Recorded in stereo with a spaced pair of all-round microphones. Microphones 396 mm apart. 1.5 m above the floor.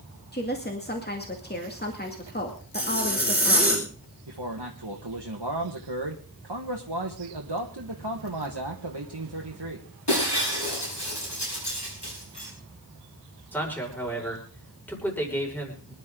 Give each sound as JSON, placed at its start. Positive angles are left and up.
{"t": 0.3, "sound": "a woman speaking", "side_deg": 25, "distance_m": 2.0}
{"t": 2.7, "sound": "a zipper", "side_deg": 25, "distance_m": 6.0}
{"t": 4.3, "sound": "a man speaking", "side_deg": -85, "distance_m": 1.5}
{"t": 10.1, "sound": "breaking glass", "side_deg": 80, "distance_m": 9.0}
{"t": 13.5, "sound": "a man speaking", "side_deg": 5, "distance_m": 5.5}